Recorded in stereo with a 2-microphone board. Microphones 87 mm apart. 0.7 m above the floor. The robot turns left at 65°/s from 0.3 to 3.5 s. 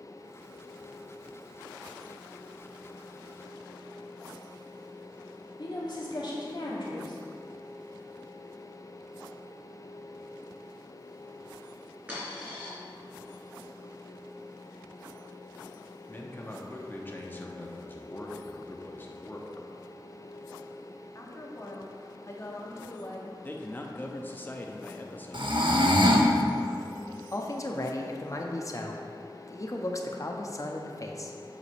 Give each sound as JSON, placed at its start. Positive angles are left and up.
{"t": 5.6, "sound": "a woman speaking", "side_deg": 60, "distance_m": 1.6}
{"t": 12.1, "sound": "a dropped coin", "side_deg": -20, "distance_m": 2.5}
{"t": 16.1, "sound": "a man speaking", "side_deg": 25, "distance_m": 0.8}
{"t": 21.1, "sound": "a woman speaking", "side_deg": 35, "distance_m": 0.9}
{"t": 23.4, "sound": "a man speaking", "side_deg": 20, "distance_m": 0.6}
{"t": 25.3, "sound": "snoring", "side_deg": -65, "distance_m": 0.7}
{"t": 27.3, "sound": "a man speaking", "side_deg": 40, "distance_m": 0.6}